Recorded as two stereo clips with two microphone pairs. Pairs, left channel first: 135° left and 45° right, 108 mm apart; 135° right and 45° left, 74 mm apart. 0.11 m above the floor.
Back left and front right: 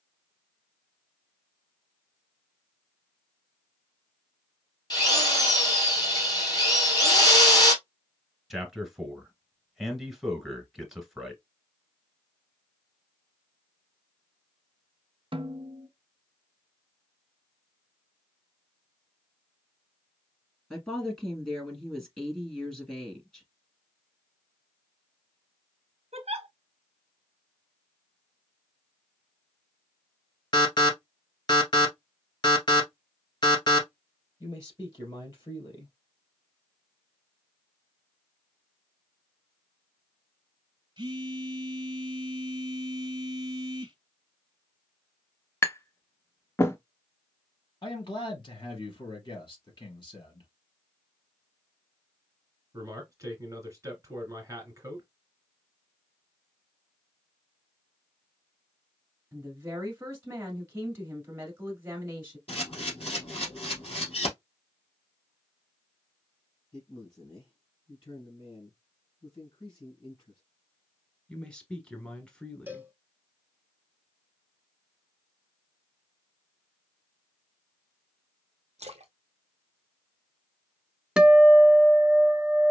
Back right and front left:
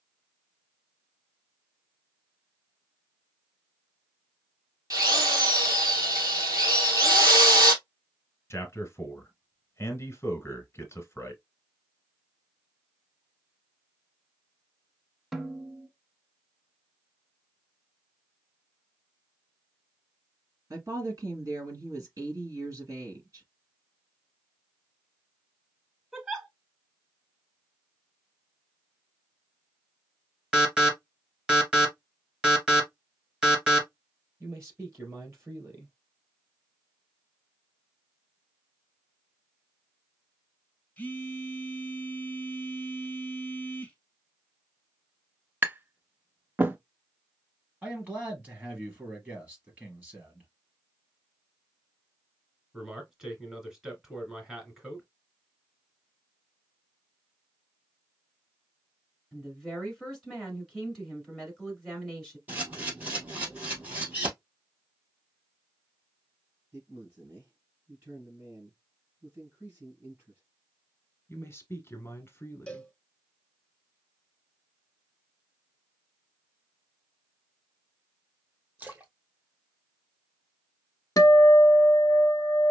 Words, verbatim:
Chapter four. Andy Foger Gets a Fright. My father came there when he was eighty years of age. You may speak your mind freely. I am glad to have you for a guest, the king said. Remarked, taking another step toward my hat and coat. And the very first man who came to him for medical examination. Dick Munson, returned the man with increasing interest. You may speak your mind freely.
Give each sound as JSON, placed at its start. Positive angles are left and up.
{"t": 4.9, "sound": "a drill", "azimuth_deg": 85, "distance_m": 2.0}
{"t": 8.5, "sound": "a man speaking", "azimuth_deg": -130, "distance_m": 1.3}
{"t": 15.3, "sound": "a snare drum", "azimuth_deg": -45, "distance_m": 0.6}
{"t": 20.7, "sound": "a woman speaking", "azimuth_deg": 55, "distance_m": 2.0}
{"t": 26.1, "sound": "a giggle", "azimuth_deg": -40, "distance_m": 1.0}
{"t": 30.5, "sound": "an alarm", "azimuth_deg": 115, "distance_m": 1.6}
{"t": 34.4, "sound": "a man speaking", "azimuth_deg": 90, "distance_m": 3.0}
{"t": 41.0, "sound": "a phone buzzing", "azimuth_deg": -75, "distance_m": 0.9}
{"t": 45.6, "sound": "tapping", "azimuth_deg": 80, "distance_m": 0.5}
{"t": 47.8, "sound": "a man speaking", "azimuth_deg": 105, "distance_m": 2.5}
{"t": 52.7, "sound": "a man speaking", "azimuth_deg": -35, "distance_m": 1.9}
{"t": 59.3, "sound": "a woman speaking", "azimuth_deg": -45, "distance_m": 1.5}
{"t": 62.5, "sound": "a camera shutter", "azimuth_deg": 110, "distance_m": 3.0}
{"t": 66.7, "sound": "a man speaking", "azimuth_deg": 100, "distance_m": 3.0}
{"t": 71.3, "sound": "a man speaking", "azimuth_deg": -145, "distance_m": 1.2}
{"t": 72.7, "sound": "a cowbell", "azimuth_deg": -80, "distance_m": 0.6}
{"t": 78.8, "sound": "a splash", "azimuth_deg": -30, "distance_m": 0.9}
{"t": 81.2, "sound": "a guitar", "azimuth_deg": -120, "distance_m": 0.5}